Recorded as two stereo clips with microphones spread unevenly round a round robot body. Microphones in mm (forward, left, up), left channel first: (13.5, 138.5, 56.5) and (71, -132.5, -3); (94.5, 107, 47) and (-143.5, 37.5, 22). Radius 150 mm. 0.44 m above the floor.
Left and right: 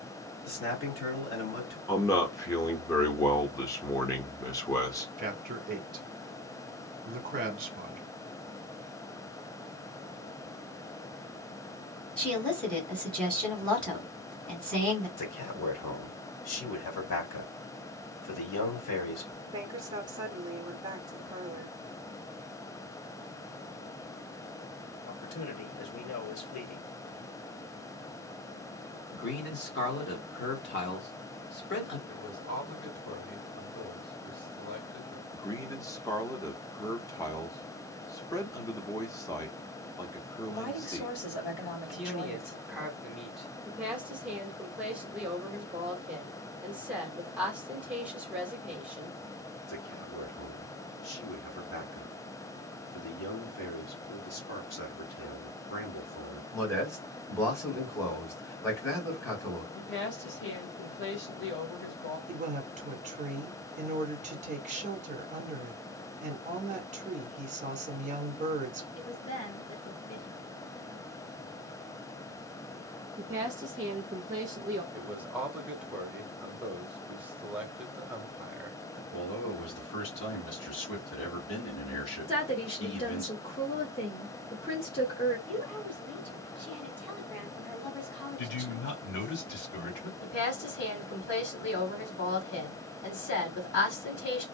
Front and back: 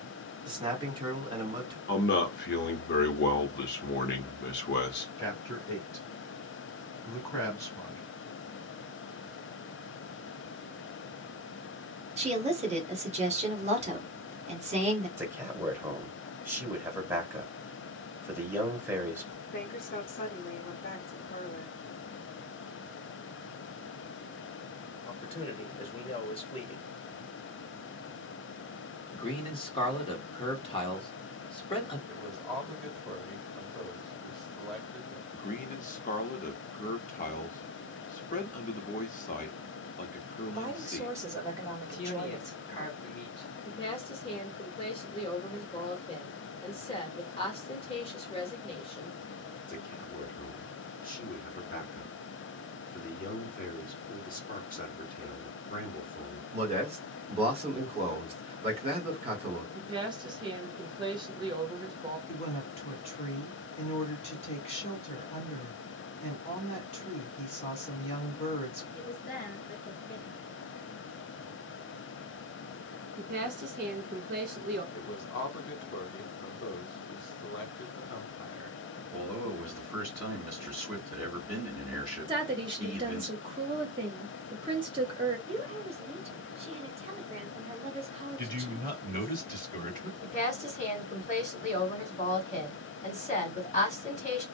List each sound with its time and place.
0.5 s a man speaking: 150° left, 1.5 m
1.9 s a man speaking: 15° left, 0.8 m
5.2 s a man speaking: 65° right, 1.0 m
12.2 s a woman speaking: 155° right, 1.4 m
15.2 s a man speaking: 120° left, 1.6 m
19.5 s a woman speaking: 25° right, 0.9 m
25.1 s a man speaking: 85° left, 1.5 m
29.1 s a man speaking: 75° left, 1.2 m
32.1 s a man speaking: 110° left, 1.8 m
35.3 s a man speaking: 15° left, 0.8 m
40.5 s a woman speaking: 125° left, 1.8 m
41.8 s a man speaking: 5° right, 1.2 m
43.6 s a woman speaking: 30° right, 1.2 m
49.7 s a man speaking: 60° left, 1.9 m
56.5 s a man speaking: 165° right, 1.4 m
59.8 s a woman speaking: 145° left, 1.3 m
62.3 s a woman speaking: 45° right, 1.2 m
69.0 s a woman speaking: 70° left, 2.0 m
73.2 s a woman speaking: 135° right, 1.4 m
74.9 s a man speaking: 5° right, 1.0 m
79.1 s a man speaking: 125° left, 1.7 m
82.3 s a woman speaking: 175° left, 1.1 m
85.5 s a woman speaking: 155° right, 1.5 m
88.4 s a man speaking: 85° left, 1.8 m
90.2 s a woman speaking: 75° left, 2.0 m